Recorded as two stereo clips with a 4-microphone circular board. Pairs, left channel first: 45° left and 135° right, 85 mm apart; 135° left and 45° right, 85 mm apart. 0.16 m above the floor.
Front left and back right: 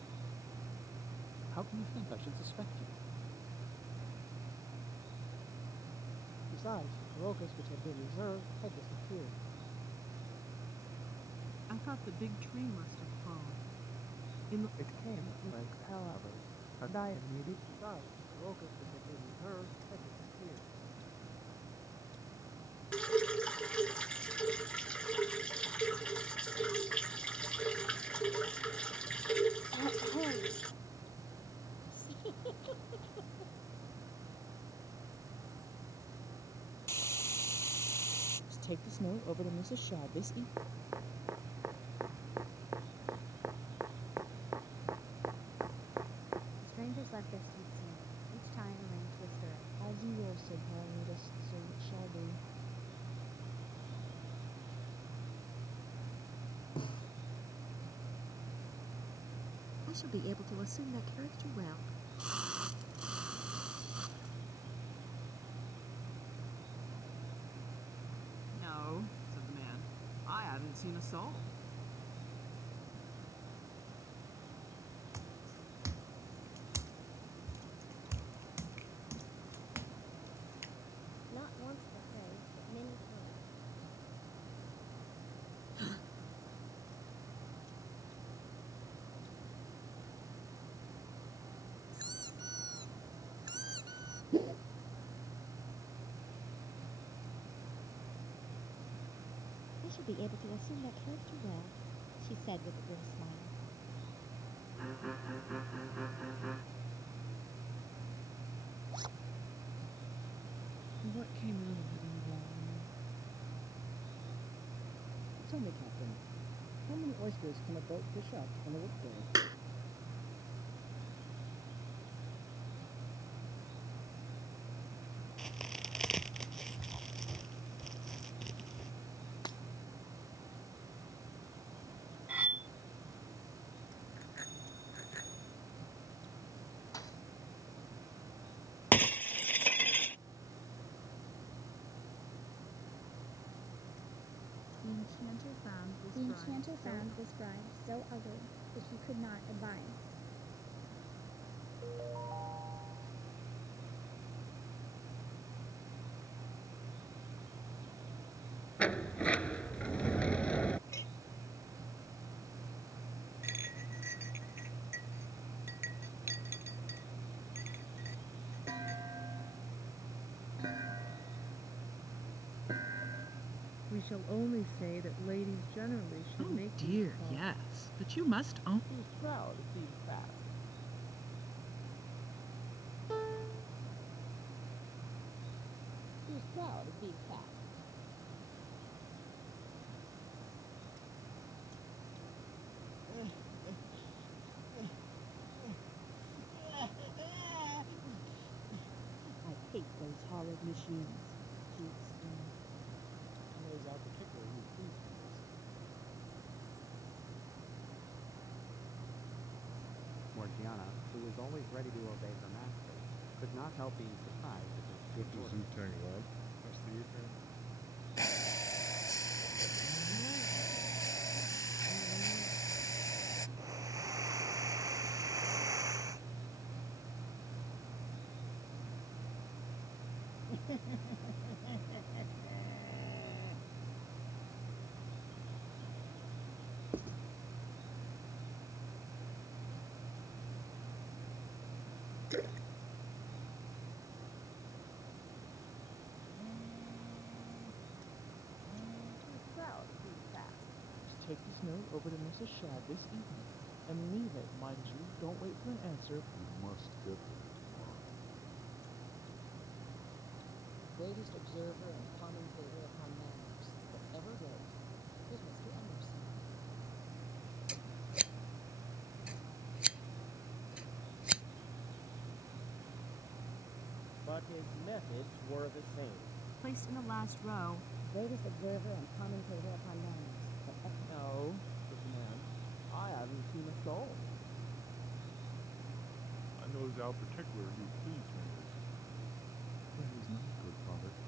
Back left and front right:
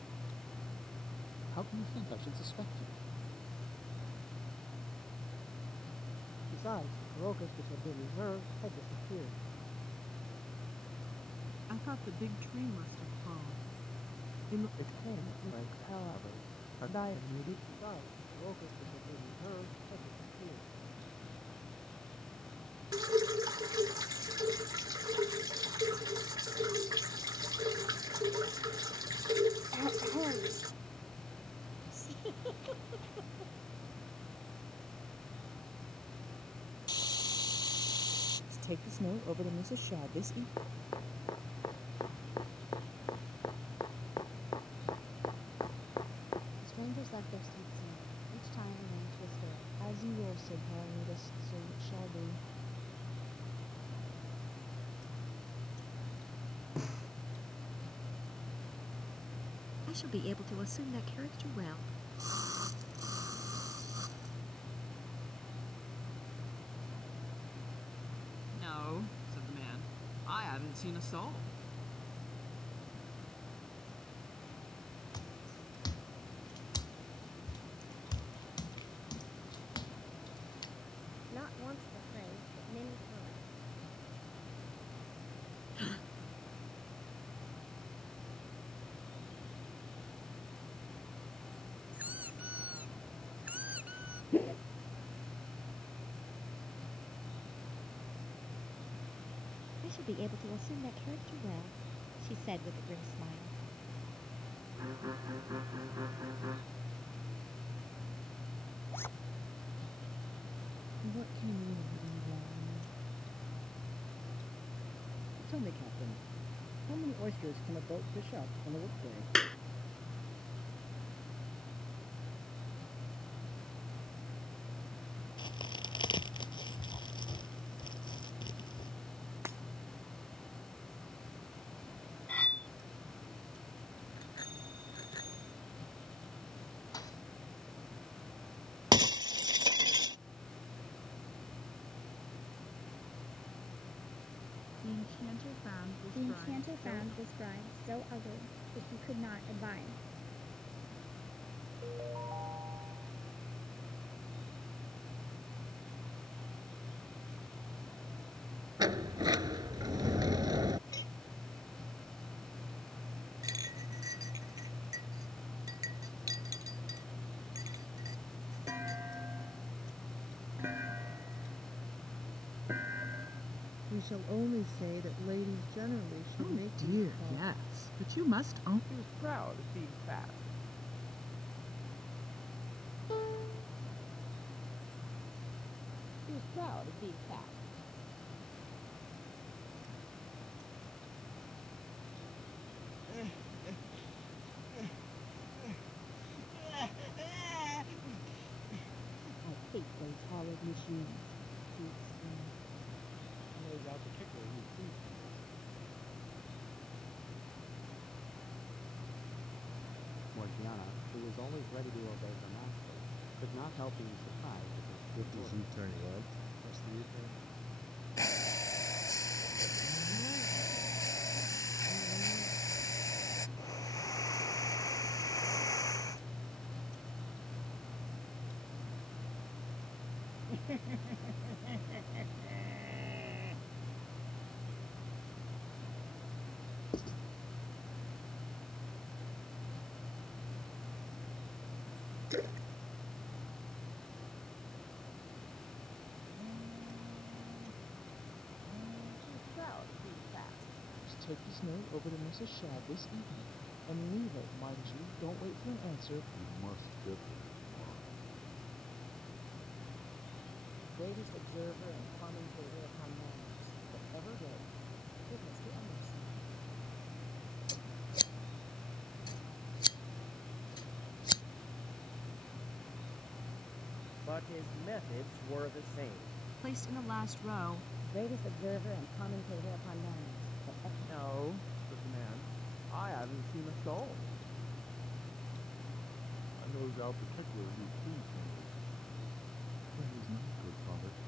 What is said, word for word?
How can you think I should suspect you? Besides, the crocus, which had been reserved, had disappeared. I thought the big tree must have fallen. In the- it came at length, however, and I immediately besides, the crocus, which had been reserved, had disappeared. Take this note over to Missus Shaw this evening. The strangers left their seats soon. Each time remained to stir. As you will, said Parametus, so it shall be. I shall be able to assume that character well. No, said the man. I haven't seen a soul. Not once the phrase, but many times. Be able to assume that character well, she said with a grim smile. What came over you, Ryan? Tell me, Captain, how many oysters can a boat fish up in a workday? The enchanter found the scribe so ugly that he could not abide. We shall only say that ladies generally should oh make dear, yes, but you must own. He was proud of being fat. He was proud of being fat. I hate those horrid machines, he exclaimed. No doubt particularly you pleased him this. Morgiana, who was always ready to obey her master, could not help being surprised at this good order. Does he turn red? Press the U-turn. Proud of being fat. Just take this note over to Missus Shadd this evening, and leave it, mind you. Don't wait for an answer. You must get there tomorrow. Greatest observer and commentator upon manners that ever wrote was Mister Emerson. But his methods were the same. Placed in the last row. Greatest observer and commentator upon manners. But no, said the man. I haven't seen a soul. I no doubt particular you pleased him with. That is not good, Father.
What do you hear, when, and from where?
1.5 s a man speaking: 155° left
6.5 s a man speaking: 75° left
11.7 s a woman speaking: 80° right
14.8 s a woman speaking: 95° left
17.7 s a man speaking: 145° left
22.9 s dripping: 30° right
29.7 s throat clearing: 5° left
31.9 s a giggle: 45° left
36.9 s frying: 105° left
38.5 s a woman speaking: 5° left
40.6 s dripping: 170° left
46.6 s a woman speaking: 160° left
49.8 s a woman speaking: 135° right
56.8 s a snare drum: 40° left
59.9 s a woman speaking: 140° right
61.9 s a splash: 60° right
68.5 s a man speaking: 150° right
75.1 s footsteps: 170° left; by 80.8 s 165° left
81.3 s a woman speaking: 35° left
85.8 s a gasp: 150° right
91.9 s a squeak: 115° right
94.3 s a whoosh: 160° right
99.8 s a woman speaking: 30° left
104.8 s a violin: 50° right
108.9 s a zipper: 165° right
111.0 s a woman speaking: 35° right
115.4 s a man speaking: 120° right
119.3 s a clap: 145° right
125.4 s a crack: 130° left
129.4 s breaking glass: 15° left
132.3 s cutlery clinking: straight behind
134.2 s a bicycle bell: 100° left
136.9 s a thud: 90° left
138.9 s breaking glass: 20° right
144.8 s a woman speaking: 60° left
146.2 s a woman speaking: 110° right
151.8 s a ringtone: 90° right
158.8 s a sliding door: 25° right
160.9 s a clink: 95° left
163.4 s a clink: 80° right
168.7 s a clunk: 105° right
173.9 s a woman speaking: 20° right
176.4 s a woman speaking: 45° right
178.9 s a woman speaking: 35° left
183.1 s a piano: 145° left
186.3 s a woman speaking: 150° right
193.1 s crying: 135° right
199.4 s a woman speaking: 145° left
203.5 s a man speaking: 155° right
210.3 s a man speaking: 110° left
215.2 s a man speaking: 20° right
218.2 s breathing: 90° left
223.6 s a hiss: straight behind
230.5 s laughter: 20° left
236.9 s writing: 155° left
242.3 s a splash: 90° right
246.3 s a phone buzzing: 45° right
249.3 s a woman speaking: 90° left
251.1 s a woman speaking: 115° left
256.4 s a man speaking: 85° left
260.9 s a woman speaking: 75° left
267.7 s scissors: 150° left
274.3 s a man speaking: 70° left
276.6 s a woman speaking: 35° left
278.0 s a woman speaking: 65° left
281.0 s a man speaking: 45° left
286.6 s a man speaking: 135° left
290.0 s a man speaking: straight ahead